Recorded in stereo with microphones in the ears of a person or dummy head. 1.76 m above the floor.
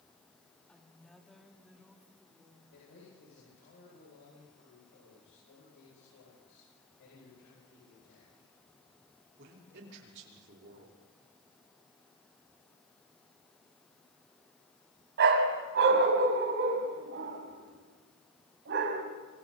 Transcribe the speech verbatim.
Another little fool. Italy is an hour-long proof of those stone-age slugs and your country attack. What an entrance into the world.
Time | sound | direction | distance
0.7 | a woman speaking | 5° left (ahead or behind) | 3 m
2.7 | a man speaking | 65° left (ahead or behind) | 8.5 m
9.4 | a man speaking | 65° right (ahead or behind) | 5.5 m
15.2 | a dog barking | 60° right (ahead or behind) | 3 m